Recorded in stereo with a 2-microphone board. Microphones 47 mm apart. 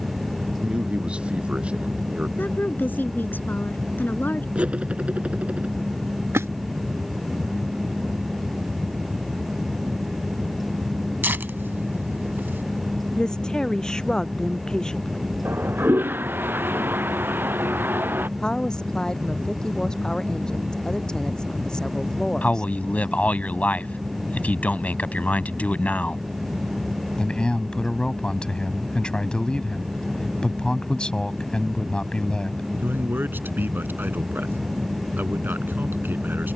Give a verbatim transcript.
He knew he was feverish and irritable. Never a busy week, Spoller, and a large... Miss Terry shrugged impatiently. Power was supplied from a fifty horsepower engine to other tenants on the several floors. How will you live all your life if you don't make up your mind to do it now? Then Anne put a rope onto him and tried to lead him, but Ponk would sulk and would not be led. Knowing words to be but idle breath, I would not complicate matters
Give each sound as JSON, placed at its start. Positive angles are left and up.
{"t": 0.6, "sound": "a man speaking", "side_deg": -25}
{"t": 2.4, "sound": "a woman speaking", "side_deg": 45}
{"t": 4.5, "sound": "cutlery clinking", "side_deg": -30}
{"t": 6.3, "sound": "a splash", "side_deg": -80}
{"t": 11.2, "sound": "tearing paper", "side_deg": -45}
{"t": 13.2, "sound": "a woman speaking", "side_deg": 15}
{"t": 15.4, "sound": "a toilet flushing", "side_deg": -50}
{"t": 18.4, "sound": "a woman speaking", "side_deg": 15}
{"t": 22.4, "sound": "a man speaking", "side_deg": 35}
{"t": 27.2, "sound": "a man speaking", "side_deg": 20}
{"t": 32.8, "sound": "a man speaking", "side_deg": -50}